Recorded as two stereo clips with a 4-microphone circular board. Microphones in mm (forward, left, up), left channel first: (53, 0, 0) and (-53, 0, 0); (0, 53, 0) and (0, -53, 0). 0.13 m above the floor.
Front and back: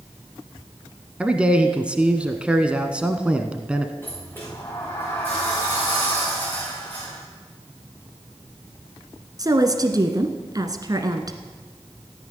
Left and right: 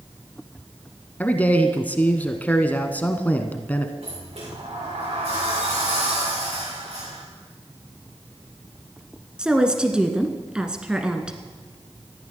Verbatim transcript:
Every day he conceives or carries out some plan to benefit. So as to do them? Asked her aunt.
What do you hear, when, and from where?
1.2 s a man speaking: 125° left, 1.0 m
4.0 s a sliding door: 70° right, 4 m
9.4 s a woman speaking: 165° right, 1.3 m